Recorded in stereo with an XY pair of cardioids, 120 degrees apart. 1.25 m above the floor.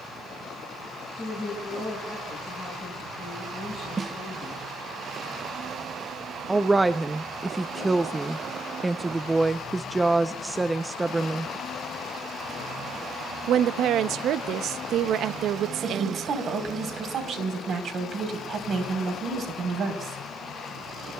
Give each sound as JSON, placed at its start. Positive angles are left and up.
{"t": 1.1, "sound": "a woman speaking", "azimuth_deg": 20, "distance_m": 5.5}
{"t": 4.0, "sound": "a snare drum", "azimuth_deg": -30, "distance_m": 0.6}
{"t": 6.5, "sound": "a woman speaking", "azimuth_deg": -15, "distance_m": 0.6}
{"t": 13.5, "sound": "a woman speaking", "azimuth_deg": -60, "distance_m": 0.6}
{"t": 15.8, "sound": "a woman speaking", "azimuth_deg": -45, "distance_m": 4.0}